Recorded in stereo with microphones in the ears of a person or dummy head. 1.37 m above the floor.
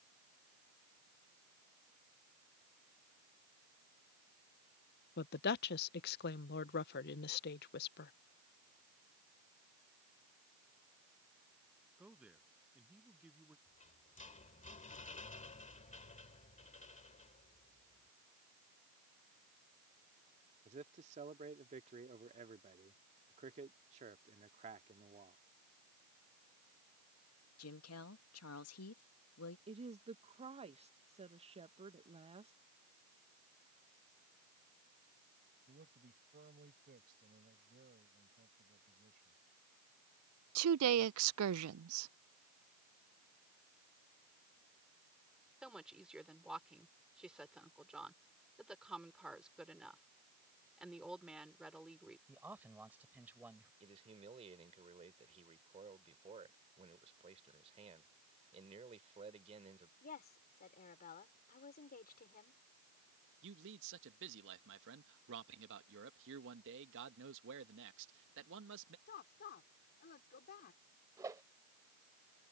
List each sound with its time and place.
5.2 s a woman speaking: 60° left (ahead or behind)
12.0 s a man speaking: centre (ahead or behind)
13.7 s a rattle: 30° left (ahead or behind)
20.6 s a man speaking: 30° right (ahead or behind)
27.6 s a woman speaking: 85° left
29.7 s a woman speaking: 40° right (ahead or behind)
35.7 s a man speaking: 40° right (ahead or behind)
40.5 s a woman speaking: 80° right
45.6 s a woman speaking: 5° left (ahead or behind)
52.3 s a man speaking: centre (ahead or behind)
53.8 s a man speaking: 25° right (ahead or behind)
60.0 s a woman speaking: 40° left (ahead or behind)
63.4 s a man speaking: 60° right (ahead or behind)
69.1 s a woman speaking: 45° left (ahead or behind)
71.2 s a whoosh: 10° right (ahead or behind)